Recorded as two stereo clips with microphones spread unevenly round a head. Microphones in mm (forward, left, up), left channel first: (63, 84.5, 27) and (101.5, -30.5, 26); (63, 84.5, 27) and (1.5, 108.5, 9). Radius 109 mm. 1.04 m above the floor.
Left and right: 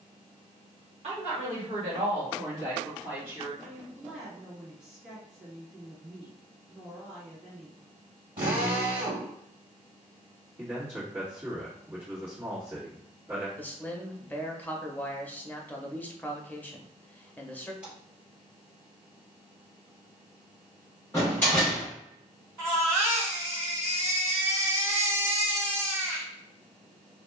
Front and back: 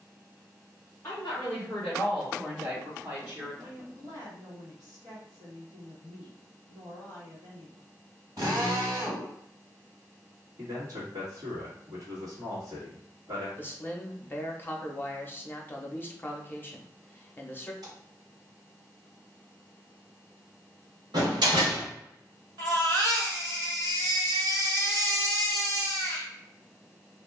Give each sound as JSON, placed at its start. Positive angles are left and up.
{"t": 1.0, "sound": "a woman speaking", "azimuth_deg": -100, "distance_m": 1.1}
{"t": 3.6, "sound": "a woman speaking", "azimuth_deg": -155, "distance_m": 1.6}
{"t": 8.4, "sound": "a drill", "azimuth_deg": -140, "distance_m": 2.0}
{"t": 10.6, "sound": "a man speaking", "azimuth_deg": -150, "distance_m": 1.5}
{"t": 13.6, "sound": "a man speaking", "azimuth_deg": 40, "distance_m": 0.8}
{"t": 17.8, "sound": "a splash", "azimuth_deg": -155, "distance_m": 1.6}
{"t": 21.1, "sound": "a door slam", "azimuth_deg": -170, "distance_m": 0.9}
{"t": 22.6, "sound": "a baby crying", "azimuth_deg": 180, "distance_m": 1.3}